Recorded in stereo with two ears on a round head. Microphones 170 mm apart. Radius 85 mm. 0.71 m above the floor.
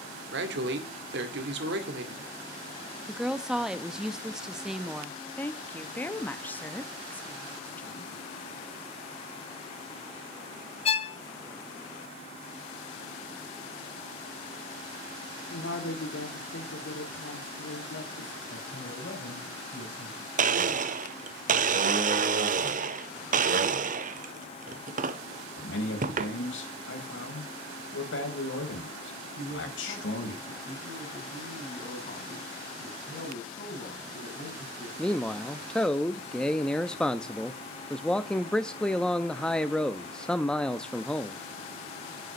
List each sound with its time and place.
0.3 s a man speaking: 65° right (ahead or behind), 2.0 m
3.1 s a woman speaking: 5° right (ahead or behind), 0.7 m
5.4 s a woman speaking: 10° left (ahead or behind), 0.8 m
10.8 s a violin: 30° left (ahead or behind), 0.8 m
15.5 s a woman speaking: 65° left (ahead or behind), 1.8 m
18.5 s a man speaking: 55° left (ahead or behind), 4.5 m
20.4 s a blender: 45° right (ahead or behind), 0.8 m
25.6 s a man speaking: 70° left (ahead or behind), 3.5 m
29.4 s a man speaking: 40° left (ahead or behind), 5.5 m
35.0 s a man speaking: 5° left (ahead or behind), 0.5 m